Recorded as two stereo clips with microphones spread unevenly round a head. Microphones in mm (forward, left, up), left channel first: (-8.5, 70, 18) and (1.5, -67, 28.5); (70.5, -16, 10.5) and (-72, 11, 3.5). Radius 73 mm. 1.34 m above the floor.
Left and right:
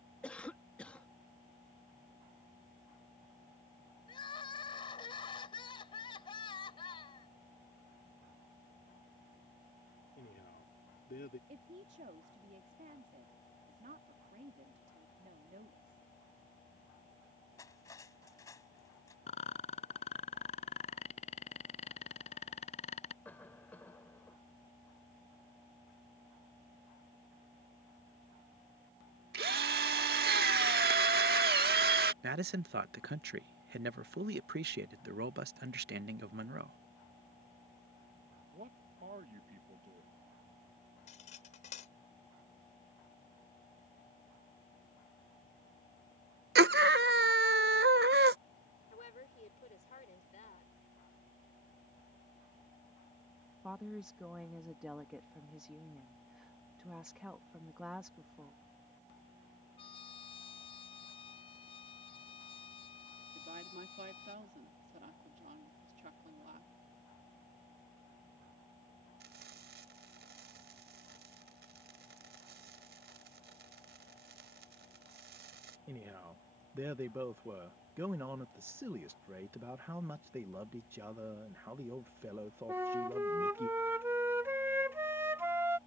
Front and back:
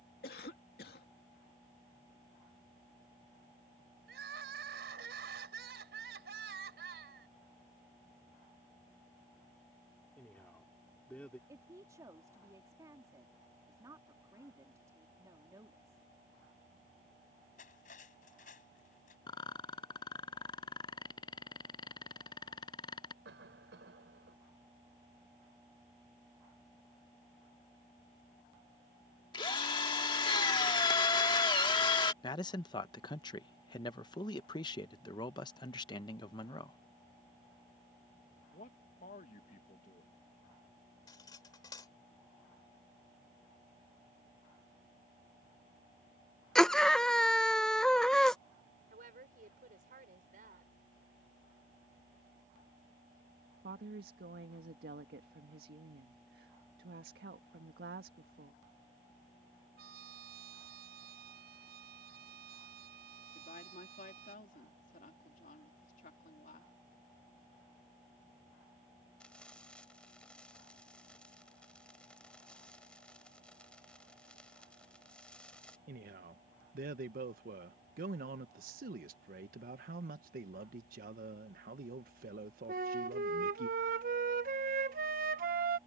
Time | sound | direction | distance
0.2 | a cough | 10° left | ?
4.1 | crying | 150° left | ?
10.2 | a man speaking | 70° left | ?
11.5 | a woman speaking | 120° right | ?
17.6 | cutlery clinking | 25° left | ?
19.3 | a rattle | 50° left | ?
23.2 | a cough | 175° left | ?
29.3 | a drill | 70° right | ?
32.2 | a man speaking | 70° right | ?
38.5 | a man speaking | 50° right | ?
41.1 | cutlery clinking | 50° left | ?
46.5 | a scream | 95° right | ?
48.9 | a woman speaking | 135° left | ?
53.6 | a woman speaking | 170° right | ?
59.8 | a trumpet | 145° left | ?
63.4 | a woman speaking | 50° right | ?
69.2 | frying | 95° right | ?
75.9 | a man speaking | 160° right | ?
82.7 | a flute | 160° right | ?